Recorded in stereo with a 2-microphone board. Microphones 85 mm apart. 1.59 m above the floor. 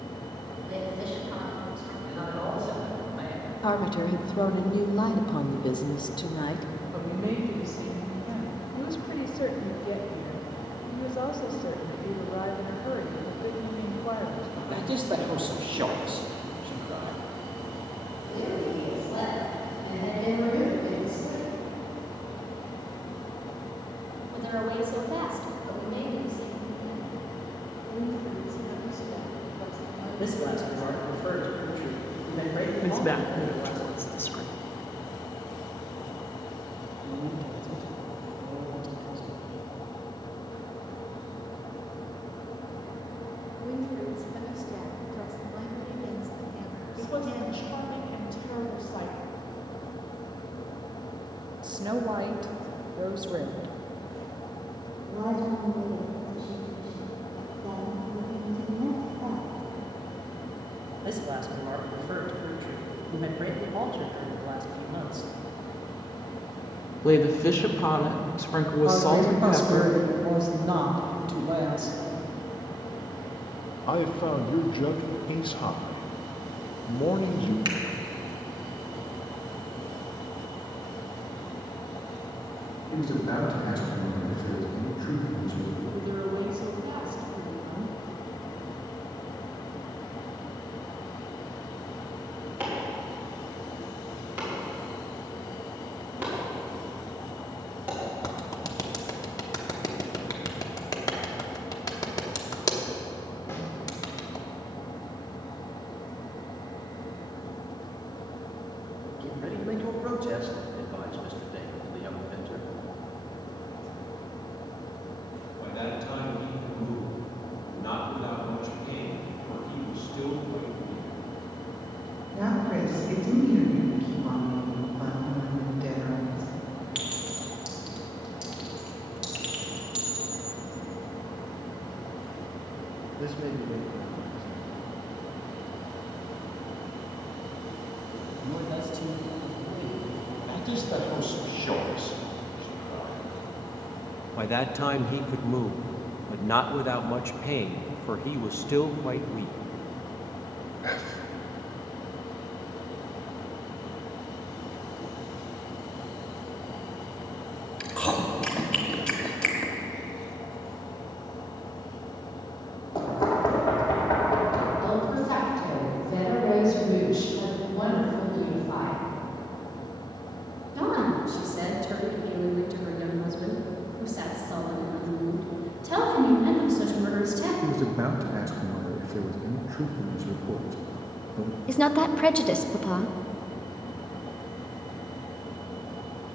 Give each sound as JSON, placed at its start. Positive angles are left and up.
{"t": 0.7, "sound": "a woman speaking", "side_deg": -15, "distance_m": 4.0}
{"t": 2.0, "sound": "a man speaking", "side_deg": -15, "distance_m": 4.0}
{"t": 3.6, "sound": "a woman speaking", "side_deg": 60, "distance_m": 0.7}
{"t": 6.9, "sound": "a woman speaking", "side_deg": -40, "distance_m": 2.0}
{"t": 8.7, "sound": "a woman speaking", "side_deg": 60, "distance_m": 0.9}
{"t": 14.7, "sound": "a man speaking", "side_deg": -75, "distance_m": 1.3}
{"t": 18.3, "sound": "a woman speaking", "side_deg": 85, "distance_m": 4.0}
{"t": 24.3, "sound": "a woman speaking", "side_deg": -75, "distance_m": 1.7}
{"t": 25.6, "sound": "a woman speaking", "side_deg": 75, "distance_m": 3.0}
{"t": 27.9, "sound": "a woman speaking", "side_deg": 40, "distance_m": 2.5}
{"t": 30.2, "sound": "a woman speaking", "side_deg": 55, "distance_m": 2.5}
{"t": 32.8, "sound": "a woman speaking", "side_deg": 25, "distance_m": 0.5}
{"t": 37.0, "sound": "a man speaking", "side_deg": -65, "distance_m": 2.0}
{"t": 43.6, "sound": "a woman speaking", "side_deg": -5, "distance_m": 2.0}
{"t": 47.0, "sound": "a woman speaking", "side_deg": 85, "distance_m": 1.9}
{"t": 51.6, "sound": "a woman speaking", "side_deg": -60, "distance_m": 0.9}
{"t": 55.0, "sound": "a woman speaking", "side_deg": -55, "distance_m": 2.5}
{"t": 61.0, "sound": "a woman speaking", "side_deg": -65, "distance_m": 1.2}
{"t": 67.0, "sound": "a woman speaking", "side_deg": 35, "distance_m": 0.6}
{"t": 68.8, "sound": "a woman speaking", "side_deg": -70, "distance_m": 1.8}
{"t": 73.9, "sound": "a man speaking", "side_deg": 80, "distance_m": 0.6}
{"t": 77.7, "sound": "a finger snap", "side_deg": -60, "distance_m": 1.4}
{"t": 82.9, "sound": "a man speaking", "side_deg": 65, "distance_m": 3.5}
{"t": 85.9, "sound": "a woman speaking", "side_deg": -70, "distance_m": 1.9}
{"t": 92.6, "sound": "chopping", "side_deg": -20, "distance_m": 3.5}
{"t": 98.2, "sound": "a clap", "side_deg": 45, "distance_m": 0.9}
{"t": 103.5, "sound": "a snare drum", "side_deg": 35, "distance_m": 1.8}
{"t": 109.2, "sound": "a man speaking", "side_deg": -20, "distance_m": 2.0}
{"t": 115.6, "sound": "a man speaking", "side_deg": 55, "distance_m": 2.5}
{"t": 122.3, "sound": "a woman speaking", "side_deg": -20, "distance_m": 4.0}
{"t": 127.0, "sound": "a clink", "side_deg": -10, "distance_m": 1.8}
{"t": 133.2, "sound": "a man speaking", "side_deg": -60, "distance_m": 0.8}
{"t": 138.4, "sound": "a man speaking", "side_deg": -65, "distance_m": 1.4}
{"t": 140.4, "sound": "a man speaking", "side_deg": 80, "distance_m": 1.8}
{"t": 144.4, "sound": "a man speaking", "side_deg": 30, "distance_m": 0.5}
{"t": 150.8, "sound": "whispering", "side_deg": 40, "distance_m": 0.8}
{"t": 157.8, "sound": "chewing", "side_deg": 10, "distance_m": 1.5}
{"t": 162.9, "sound": "knocking", "side_deg": 65, "distance_m": 2.5}
{"t": 164.8, "sound": "a woman speaking", "side_deg": 55, "distance_m": 5.0}
{"t": 170.8, "sound": "a woman speaking", "side_deg": -40, "distance_m": 2.0}
{"t": 177.6, "sound": "a man speaking", "side_deg": -35, "distance_m": 0.7}
{"t": 181.7, "sound": "a woman speaking", "side_deg": 15, "distance_m": 0.6}